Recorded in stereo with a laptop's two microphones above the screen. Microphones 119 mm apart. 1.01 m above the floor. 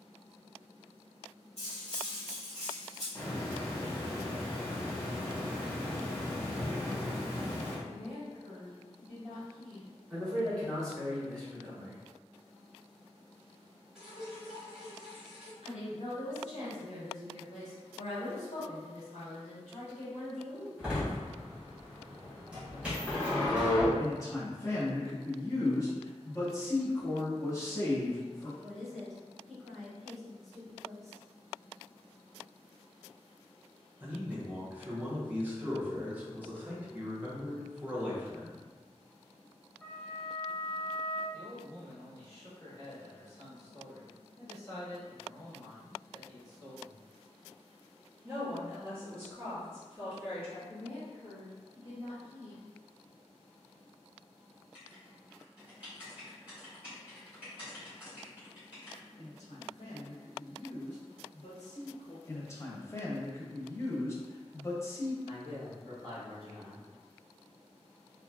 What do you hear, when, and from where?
1.6 s cutlery clinking: 60° left (ahead or behind), 1.4 m
3.1 s a hiss: 20° left (ahead or behind), 1.0 m
7.9 s a woman speaking: 5° right (ahead or behind), 1.8 m
10.1 s a man speaking: 5° left (ahead or behind), 1.4 m
13.9 s dripping: 5° right (ahead or behind), 1.7 m
15.6 s a woman speaking: 85° left, 1.4 m
20.8 s a door slam: 10° right (ahead or behind), 1.1 m
24.0 s a man speaking: 30° left (ahead or behind), 1.3 m
28.6 s a woman speaking: centre (ahead or behind), 0.7 m
34.0 s a man speaking: 15° right (ahead or behind), 0.7 m
39.8 s a flute: 10° left (ahead or behind), 0.9 m
41.3 s a man speaking: 30° left (ahead or behind), 1.6 m
48.2 s a woman speaking: 20° right (ahead or behind), 1.6 m
50.7 s a woman speaking: 50° left (ahead or behind), 0.5 m
54.7 s writing: 10° right (ahead or behind), 1.4 m
59.2 s a man speaking: 75° left (ahead or behind), 1.2 m
62.3 s a man speaking: 25° left (ahead or behind), 0.7 m
65.3 s a man speaking: 35° right (ahead or behind), 1.4 m